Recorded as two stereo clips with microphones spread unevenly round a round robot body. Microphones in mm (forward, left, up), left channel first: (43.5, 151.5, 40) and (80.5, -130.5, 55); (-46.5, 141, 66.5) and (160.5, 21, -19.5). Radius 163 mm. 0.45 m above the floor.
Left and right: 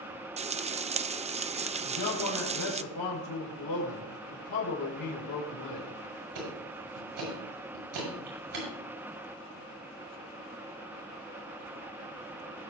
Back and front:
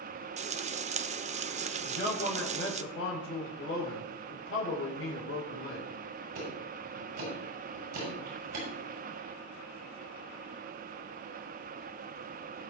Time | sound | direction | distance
0.4 | frying | 20° right | 0.6 m
1.8 | a man speaking | 105° left | 4 m
6.3 | ticking | 75° right | 6.5 m